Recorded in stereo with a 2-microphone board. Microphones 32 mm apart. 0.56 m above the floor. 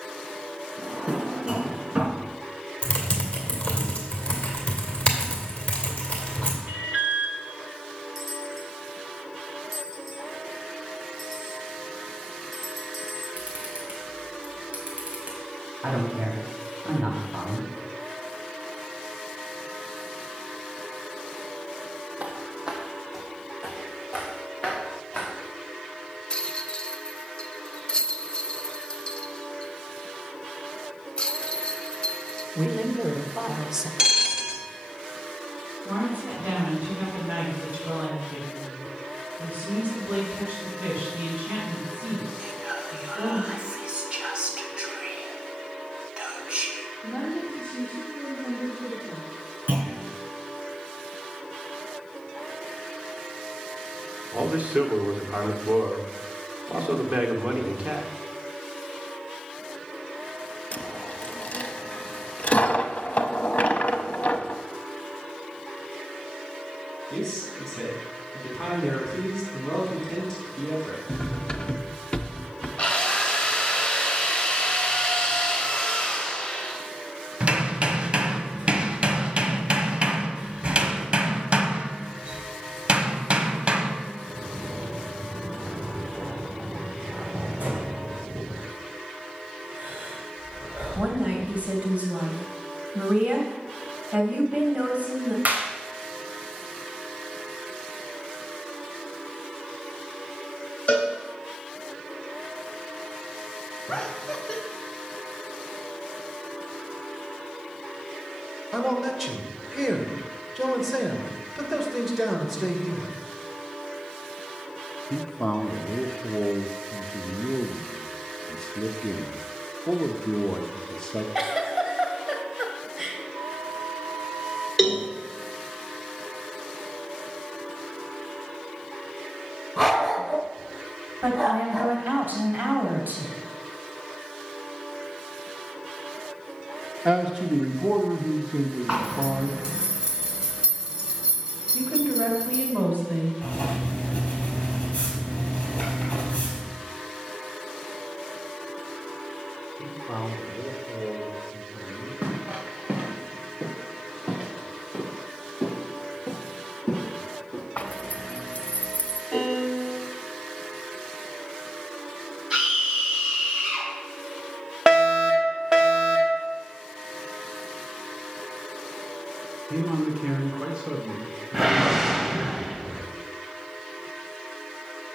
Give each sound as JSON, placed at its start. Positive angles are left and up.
{"t": 0.8, "sound": "a drawer", "side_deg": -25, "distance_m": 2.0}
{"t": 2.8, "sound": "typing on a keyboard", "side_deg": 40, "distance_m": 2.5}
{"t": 6.7, "sound": "an alarm", "side_deg": -55, "distance_m": 1.9}
{"t": 8.2, "sound": "a bell", "side_deg": 0, "distance_m": 3.0}
{"t": 13.4, "sound": "a camera shutter", "side_deg": -40, "distance_m": 2.5}
{"t": 15.8, "sound": "a man speaking", "side_deg": -50, "distance_m": 4.0}
{"t": 22.2, "sound": "footsteps", "side_deg": -45, "distance_m": 1.2}
{"t": 26.3, "sound": "a rattle", "side_deg": 25, "distance_m": 0.5}
{"t": 32.5, "sound": "a woman speaking", "side_deg": -15, "distance_m": 1.2}
{"t": 34.0, "sound": "a bell", "side_deg": -30, "distance_m": 0.8}
{"t": 35.9, "sound": "a woman speaking", "side_deg": -50, "distance_m": 4.5}
{"t": 42.4, "sound": "whispering", "side_deg": -25, "distance_m": 2.0}
{"t": 47.0, "sound": "a woman speaking", "side_deg": 35, "distance_m": 1.6}
{"t": 49.7, "sound": "a clunk", "side_deg": -70, "distance_m": 4.5}
{"t": 54.3, "sound": "a man speaking", "side_deg": -50, "distance_m": 1.6}
{"t": 60.7, "sound": "a dropped coin", "side_deg": 55, "distance_m": 0.7}
{"t": 67.1, "sound": "a man speaking", "side_deg": 15, "distance_m": 4.0}
{"t": 71.1, "sound": "cutlery clinking", "side_deg": 25, "distance_m": 0.7}
{"t": 72.8, "sound": "a drill", "side_deg": 35, "distance_m": 1.9}
{"t": 77.4, "sound": "hammering", "side_deg": -35, "distance_m": 0.9}
{"t": 84.2, "sound": "snoring", "side_deg": -40, "distance_m": 2.0}
{"t": 87.6, "sound": "breathing", "side_deg": -55, "distance_m": 2.5}
{"t": 91.0, "sound": "a woman speaking", "side_deg": -40, "distance_m": 2.5}
{"t": 95.5, "sound": "a clap", "side_deg": -55, "distance_m": 1.8}
{"t": 100.9, "sound": "a cowbell", "side_deg": 40, "distance_m": 3.0}
{"t": 103.9, "sound": "laughter", "side_deg": 25, "distance_m": 1.7}
{"t": 108.7, "sound": "a man speaking", "side_deg": 0, "distance_m": 2.0}
{"t": 115.1, "sound": "a man speaking", "side_deg": 20, "distance_m": 0.7}
{"t": 121.3, "sound": "a giggle", "side_deg": -15, "distance_m": 1.5}
{"t": 123.3, "sound": "a flute", "side_deg": -40, "distance_m": 1.8}
{"t": 124.8, "sound": "a cowbell", "side_deg": 0, "distance_m": 1.5}
{"t": 129.8, "sound": "a dog barking", "side_deg": -10, "distance_m": 1.4}
{"t": 131.2, "sound": "a woman speaking", "side_deg": -70, "distance_m": 3.0}
{"t": 137.1, "sound": "a man speaking", "side_deg": -30, "distance_m": 0.9}
{"t": 138.9, "sound": "a zipper", "side_deg": -25, "distance_m": 2.5}
{"t": 141.7, "sound": "a woman speaking", "side_deg": -65, "distance_m": 2.5}
{"t": 143.4, "sound": "writing", "side_deg": 40, "distance_m": 3.5}
{"t": 149.8, "sound": "a man speaking", "side_deg": 15, "distance_m": 1.7}
{"t": 152.2, "sound": "footsteps", "side_deg": -40, "distance_m": 3.5}
{"t": 157.8, "sound": "a zipper", "side_deg": 55, "distance_m": 0.6}
{"t": 159.3, "sound": "a piano", "side_deg": 20, "distance_m": 4.0}
{"t": 162.5, "sound": "a scream", "side_deg": -20, "distance_m": 4.5}
{"t": 164.9, "sound": "a fire alarm", "side_deg": -20, "distance_m": 1.6}
{"t": 169.7, "sound": "a man speaking", "side_deg": -25, "distance_m": 1.7}
{"t": 171.5, "sound": "a whoosh", "side_deg": -5, "distance_m": 1.1}